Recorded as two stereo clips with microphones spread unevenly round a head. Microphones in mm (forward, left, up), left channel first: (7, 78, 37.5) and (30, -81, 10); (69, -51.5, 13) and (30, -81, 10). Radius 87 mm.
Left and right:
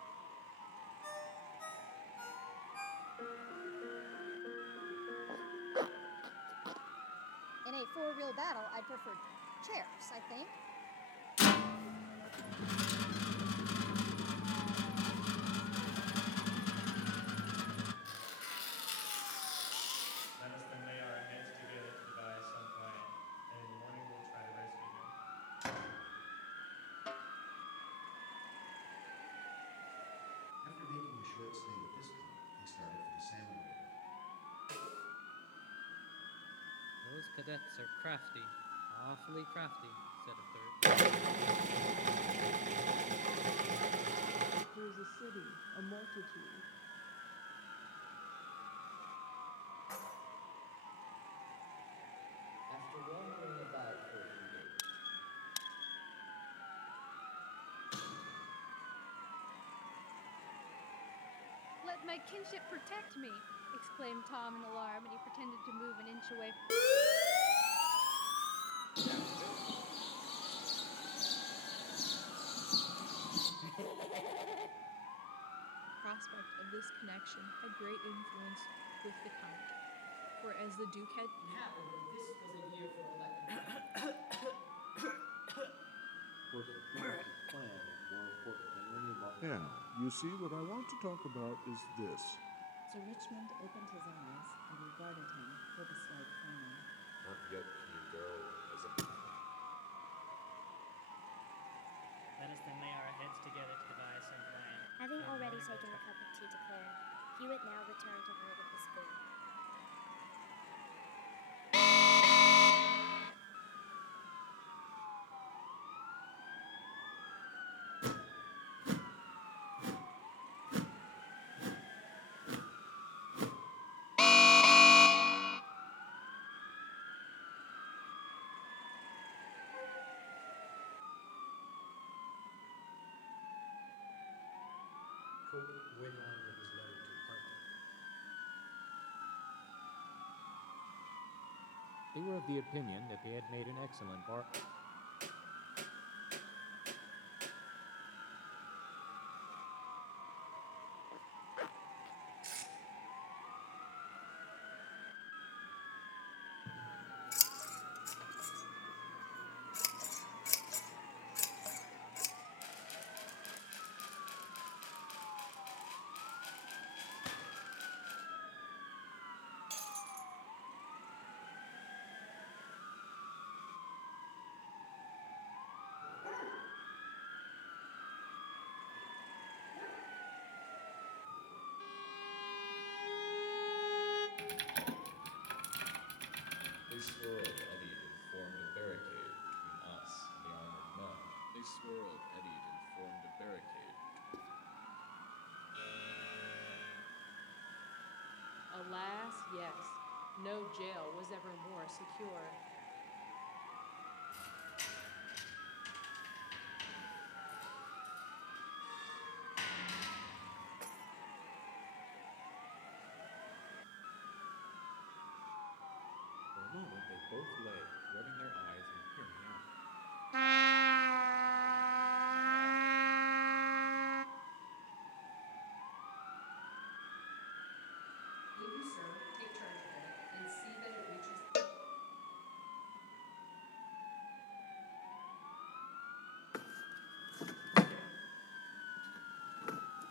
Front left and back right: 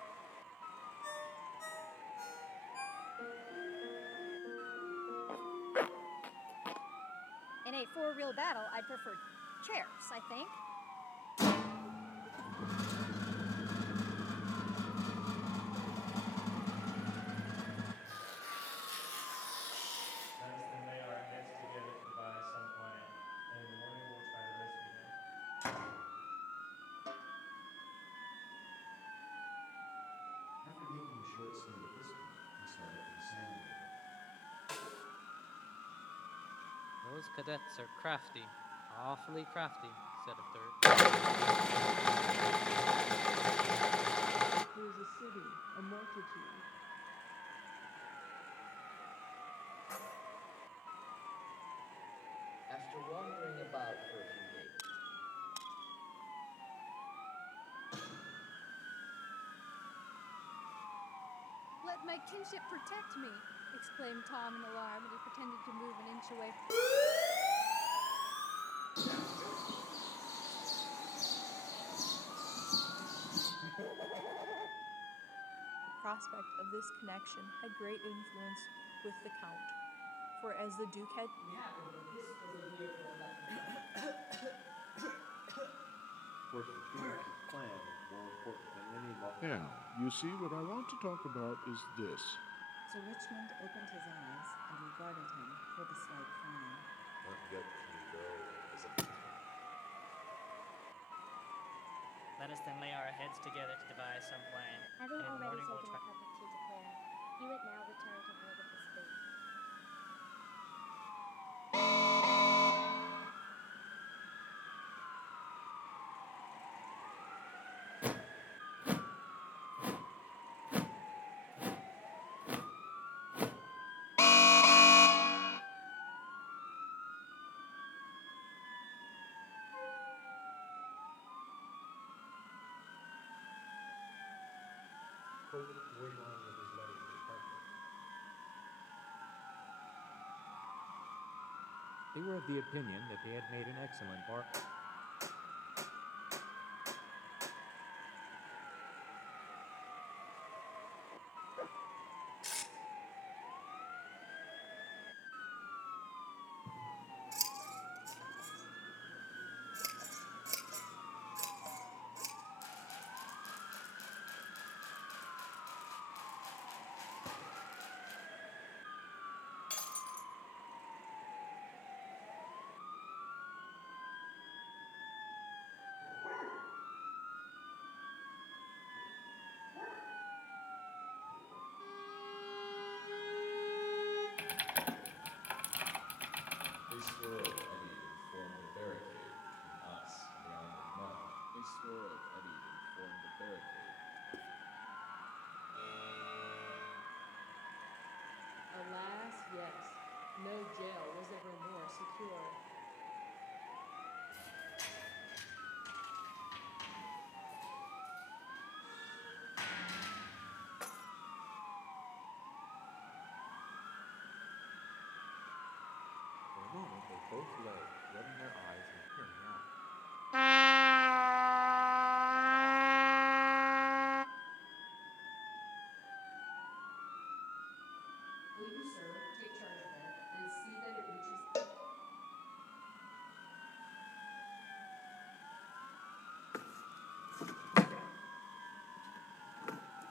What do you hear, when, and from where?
1.0 s a ringtone: 20° left, 7 m
3.2 s a piano: 175° left, 3 m
5.3 s a zipper: 15° right, 1.0 m
7.7 s a woman speaking: 15° right, 0.7 m
11.4 s a rattle: 100° left, 1.4 m
18.1 s tearing paper: 95° left, 9.5 m
20.4 s a man speaking: 75° left, 10 m
25.6 s a door slam: 5° left, 6.5 m
27.1 s a snare drum: 175° right, 1.6 m
30.6 s a man speaking: 75° left, 9.5 m
34.7 s a snare drum: 45° right, 5.5 m
37.0 s a man speaking: 70° right, 0.8 m
40.8 s a drill: 40° right, 0.9 m
44.8 s a woman speaking: 30° left, 1.3 m
49.9 s keys jangling: 25° left, 7.5 m
52.7 s a man speaking: 35° right, 6 m
54.8 s a squeak: 160° left, 0.7 m
57.9 s an explosion: 100° left, 5 m
61.8 s a woman speaking: 15° left, 0.5 m
66.7 s a siren: 60° left, 4.5 m; by 68.9 s 95° left, 3.5 m
69.0 s a bird: 40° left, 3 m
73.6 s laughter: 160° left, 1.3 m
75.9 s a woman speaking: 105° right, 0.7 m
81.4 s a man speaking: 90° left, 9.5 m
83.5 s a cough: straight behind, 1.3 m
86.5 s a man speaking: 20° right, 2.5 m
89.4 s a man speaking: 20° right, 0.7 m
92.9 s a woman speaking: 130° right, 1.3 m
97.2 s a man speaking: 20° left, 4 m
99.0 s a thud: 85° right, 1.2 m
102.4 s a man speaking: 55° right, 1.3 m
105.0 s a woman speaking: 145° left, 0.7 m
111.7 s an alarm: 100° left, 0.9 m
118.0 s a whoosh: 85° right, 0.9 m
124.2 s an alarm: 15° left, 1.0 m
129.7 s a flute: 55° left, 6.5 m
135.5 s a man speaking: 115° left, 4.5 m
142.1 s a man speaking: 150° right, 0.6 m
144.5 s a gunshot: 125° right, 1.0 m
151.1 s a zipper: 100° left, 0.7 m
152.4 s tape being pulled: 45° right, 3 m
156.7 s scissors: 170° left, 1.2 m
162.6 s a rattle: 55° left, 6 m
167.2 s a gunshot: 85° left, 2 m
169.7 s breaking glass: 25° right, 4 m
176.0 s a dog barking: 155° left, 8.5 m
181.8 s a violin: 80° left, 3 m
184.4 s typing on a keyboard: 85° right, 2.0 m
186.9 s a man speaking: 55° left, 5 m
191.5 s a man speaking: 70° left, 2 m
194.3 s writing: 110° right, 1.5 m
195.7 s a buzzer: 115° left, 8 m
198.7 s a woman speaking: 170° right, 2.0 m
204.3 s a squeak: 55° left, 6 m
210.8 s keys jangling: 65° right, 0.5 m
216.6 s a man speaking: 130° right, 1.5 m
220.3 s a trumpet: 75° right, 0.8 m
228.6 s a woman speaking: 75° left, 9 m
231.6 s a cowbell: 70° left, 1.3 m
236.5 s a drawer: 30° left, 1.0 m